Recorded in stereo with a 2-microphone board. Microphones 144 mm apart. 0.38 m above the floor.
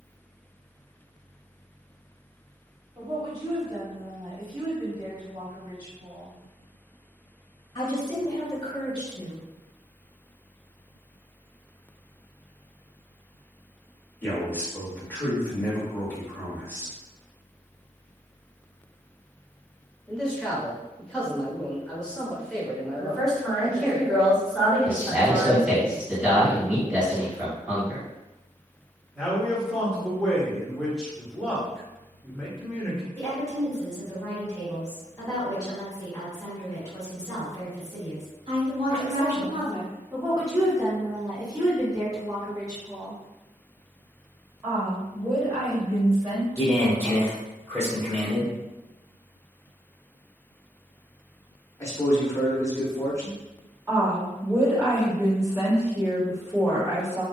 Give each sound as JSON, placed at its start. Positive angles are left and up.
{"t": 3.0, "sound": "a woman speaking", "side_deg": -35, "distance_m": 1.8}
{"t": 7.8, "sound": "a woman speaking", "side_deg": 35, "distance_m": 1.6}
{"t": 14.2, "sound": "a man speaking", "side_deg": 15, "distance_m": 0.9}
{"t": 20.1, "sound": "a man speaking", "side_deg": 5, "distance_m": 0.9}
{"t": 23.0, "sound": "a woman speaking", "side_deg": -5, "distance_m": 1.2}
{"t": 24.8, "sound": "a man speaking", "side_deg": -10, "distance_m": 1.3}
{"t": 29.1, "sound": "a man speaking", "side_deg": 0, "distance_m": 0.8}
{"t": 33.1, "sound": "a woman speaking", "side_deg": 25, "distance_m": 1.4}
{"t": 38.5, "sound": "a woman speaking", "side_deg": -40, "distance_m": 1.7}
{"t": 40.1, "sound": "a woman speaking", "side_deg": -25, "distance_m": 1.3}
{"t": 44.6, "sound": "a woman speaking", "side_deg": -20, "distance_m": 1.7}
{"t": 46.5, "sound": "a man speaking", "side_deg": 15, "distance_m": 1.0}
{"t": 51.8, "sound": "a man speaking", "side_deg": 20, "distance_m": 0.8}
{"t": 53.9, "sound": "a woman speaking", "side_deg": -20, "distance_m": 1.3}